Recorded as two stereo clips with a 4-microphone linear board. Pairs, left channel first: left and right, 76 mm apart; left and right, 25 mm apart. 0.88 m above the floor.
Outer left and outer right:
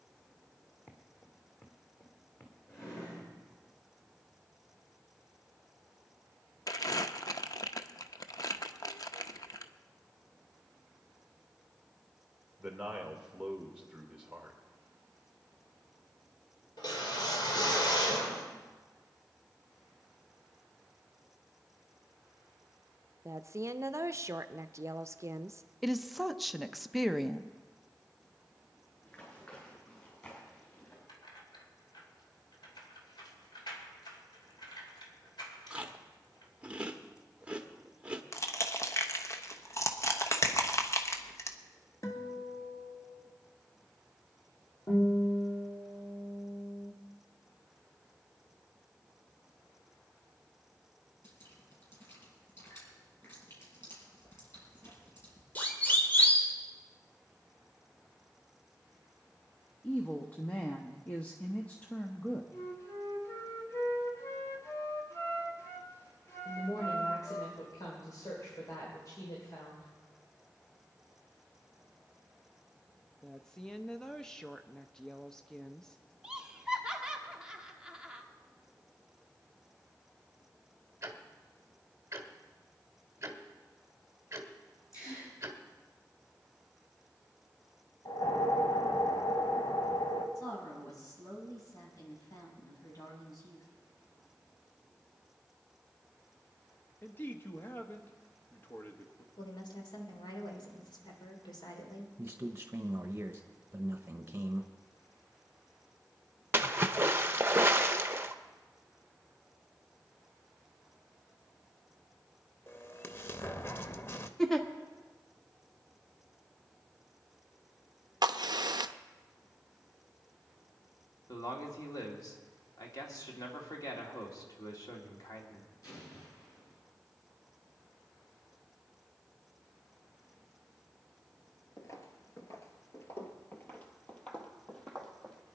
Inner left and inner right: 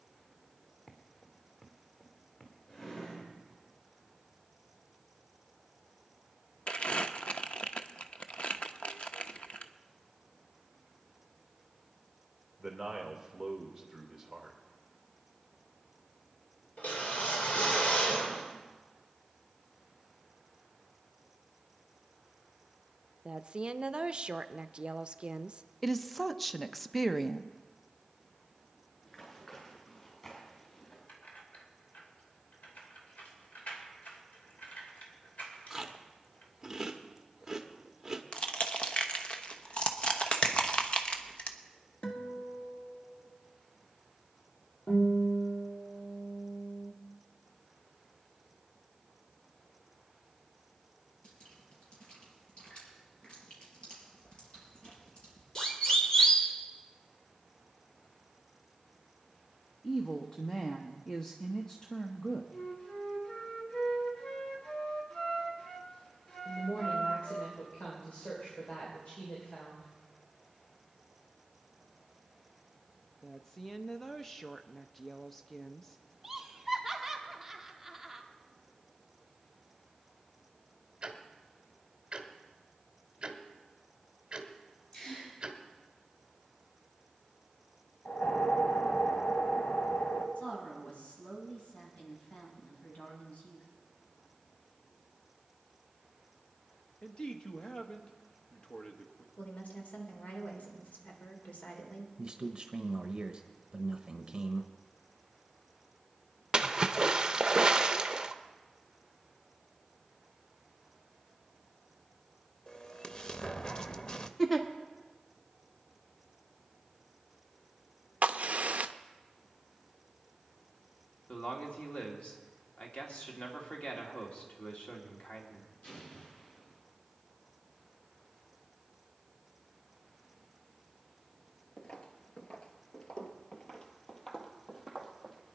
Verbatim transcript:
The Nile flows through his heart. That's the end of those short-necked yellowskins. It is such an experience. Evil to man is in its turn good. In the morning, Maximin would come to search for that which he had found. That's the end of those short-necked yellowskins. Indeed you haven't, retorted the queen. Well, he must have something right away, said Missus Pepper, decidedly. We stood straining our ears, but nothing came. So long as he lives, a guest should never forget a host who has shown him kindness.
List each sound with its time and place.
0.9 s footsteps: 25° left (ahead or behind), 1.7 m; by 3.7 s 35° left (ahead or behind), 3.5 m
2.7 s a drawer: 40° left (ahead or behind), 6.5 m
6.7 s crumpling: 55° left (ahead or behind), 0.6 m
12.6 s a man speaking: 15° right (ahead or behind), 3 m
16.8 s a whoosh: 80° left, 3 m
23.2 s a woman speaking: 40° right (ahead or behind), 0.5 m
25.8 s a woman speaking: centre (ahead or behind), 0.6 m
29.0 s running footsteps: 25° left (ahead or behind), 8 m; by 31.0 s 30° left (ahead or behind), 6.5 m
31.1 s keys jangling: 80° left, 2.5 m
35.7 s chewing: 15° right (ahead or behind), 1.0 m
38.3 s crushing: 40° left (ahead or behind), 1.0 m
42.0 s a guitar: 45° left (ahead or behind), 1.7 m
44.9 s a guitar: 50° left (ahead or behind), 4.5 m
51.2 s dripping: 35° left (ahead or behind), 5.5 m
55.5 s a siren: 25° left (ahead or behind), 2.5 m
59.8 s a woman speaking: 20° left (ahead or behind), 0.9 m
62.5 s a flute: 40° left (ahead or behind), 1.9 m
66.5 s a woman speaking: 55° left (ahead or behind), 3.5 m
73.2 s a woman speaking: 10° left (ahead or behind), 0.6 m
76.2 s laughter: 10° right (ahead or behind), 1.8 m
81.0 s ticking: 40° right (ahead or behind), 1.4 m
84.9 s a gasp: 50° left (ahead or behind), 6 m
88.0 s a whoosh: 75° left (ahead or behind), 2.0 m
90.3 s a woman speaking: 55° left (ahead or behind), 5.5 m
97.0 s a man speaking: 30° left (ahead or behind), 1.3 m
99.4 s a woman speaking: 80° left, 3 m
102.2 s a man speaking: 30° right (ahead or behind), 0.9 m
106.5 s a splash: 30° right (ahead or behind), 0.8 m
112.7 s an explosion: 35° left (ahead or behind), 0.7 m
114.4 s a giggle: 5° left (ahead or behind), 1.2 m
118.2 s a crack: 70° right (ahead or behind), 0.5 m
121.3 s a man speaking: 55° left (ahead or behind), 2.5 m
125.8 s an explosion: 60° left (ahead or behind), 8 m
131.8 s footsteps: 45° left (ahead or behind), 1.1 m; by 135.4 s 10° left (ahead or behind), 2 m